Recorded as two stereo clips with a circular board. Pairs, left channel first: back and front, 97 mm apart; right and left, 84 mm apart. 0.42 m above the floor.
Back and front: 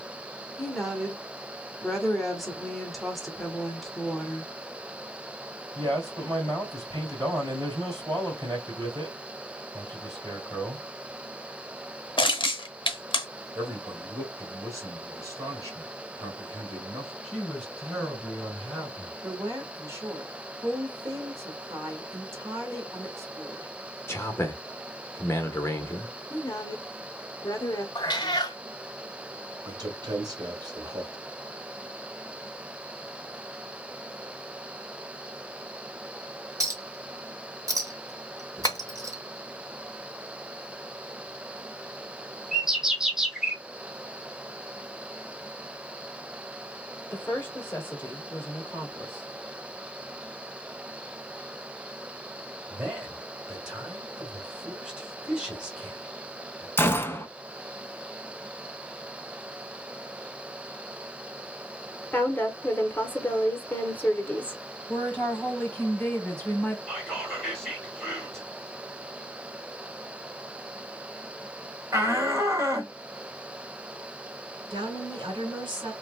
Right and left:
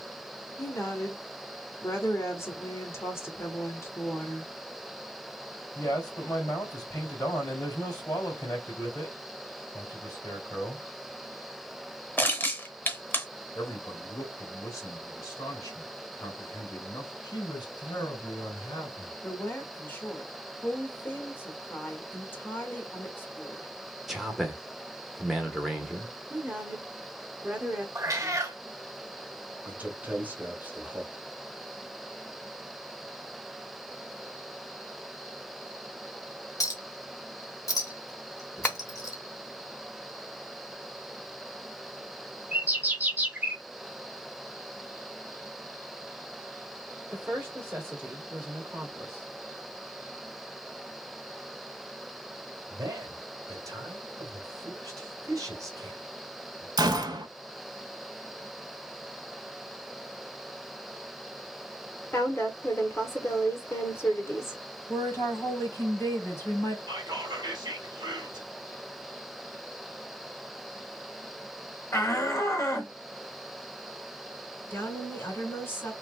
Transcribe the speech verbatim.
He nodded, rather absently, and tossed a pebble into the water. Yes, but my mouth is painted on, and there's no swallow connected with it, answered the Scarecrow. Everybody looked and listened with astonishment, comprehending nothing. He was terribly unhappy. The web, in short, whole fields of pride entirely unexplored. Chop it, commanded the ranger. He nodded, rather absently. I took ten steps to help. The first necessity was an accomplice. Then, the time of the first fishes came. Bound up with impossibilities and absurdities. Were it our holy King David's, we might... My God, I may seek food. Ah! Down in the uttermost sepulchre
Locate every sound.
0.6 s a woman speaking: 90° right, 1.1 m
5.8 s a man speaking: 45° right, 2 m
12.2 s crushing: 155° right, 0.8 m
13.6 s a man speaking: 50° right, 1.9 m
17.2 s a man speaking: 85° right, 2 m
19.2 s a woman speaking: 40° right, 1.1 m
24.1 s a man speaking: 175° left, 0.9 m
26.3 s a woman speaking: 155° left, 1.0 m
27.9 s a cat meowing: 140° left, 0.7 m
29.6 s a man speaking: 25° left, 1.1 m
36.6 s a clink: 50° right, 0.8 m
38.6 s tapping: 155° right, 0.6 m
42.5 s a bird: 70° left, 0.7 m
47.1 s a woman speaking: 125° left, 1.5 m
52.7 s a man speaking: 80° left, 1.6 m
56.8 s a gunshot: 115° left, 0.5 m
62.1 s a woman speaking: 120° right, 0.9 m
64.9 s a woman speaking: 115° right, 1.6 m
66.9 s whispering: 85° left, 1.5 m
71.9 s a shout: 45° right, 1.1 m
74.7 s a woman speaking: 30° right, 2 m